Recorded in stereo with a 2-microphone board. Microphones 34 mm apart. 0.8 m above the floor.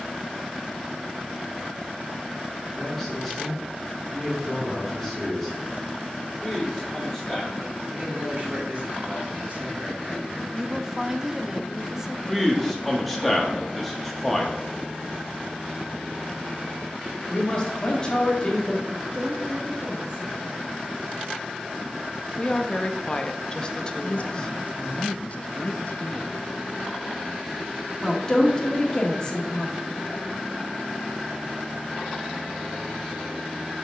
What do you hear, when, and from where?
2.8 s a man speaking: 5° left (ahead or behind), 3 m
6.4 s a man speaking: 10° left (ahead or behind), 2.5 m
7.9 s a man speaking: 45° right (ahead or behind), 2 m
10.5 s a woman speaking: 20° right (ahead or behind), 0.6 m
12.3 s a man speaking: centre (ahead or behind), 1.5 m
17.3 s a man speaking: 25° left (ahead or behind), 1.7 m
18.9 s a woman speaking: 35° right (ahead or behind), 1.1 m
22.4 s a woman speaking: 25° left (ahead or behind), 0.6 m
24.0 s a man speaking: 45° left (ahead or behind), 0.6 m
28.0 s a woman speaking: 25° left (ahead or behind), 1.3 m